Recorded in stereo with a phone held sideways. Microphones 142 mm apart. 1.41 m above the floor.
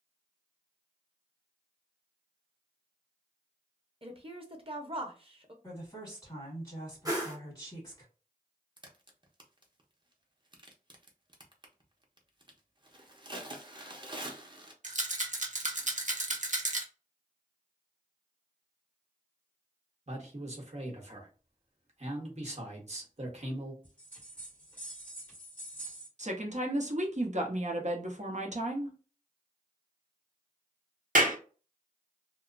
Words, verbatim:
It appears that Gavroche... Oh. For the first time, Jasper saw her cheeks... But he was afraid of her. And besides, there came a... Second time this week you've got me out of bed before my time.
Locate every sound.
4.0 s a woman speaking: 40° right (ahead or behind), 0.6 m
5.6 s a woman speaking: 35° left (ahead or behind), 1.8 m
7.0 s a whoosh: 25° right (ahead or behind), 0.8 m
8.8 s a crack: 35° right (ahead or behind), 0.6 m
14.8 s a rattle: 60° right (ahead or behind), 0.6 m
20.1 s a man speaking: 55° right (ahead or behind), 1.0 m
23.8 s a bell: 10° left (ahead or behind), 1.3 m
26.2 s a woman speaking: 55° right (ahead or behind), 0.7 m
31.1 s a clap: 70° right (ahead or behind), 0.9 m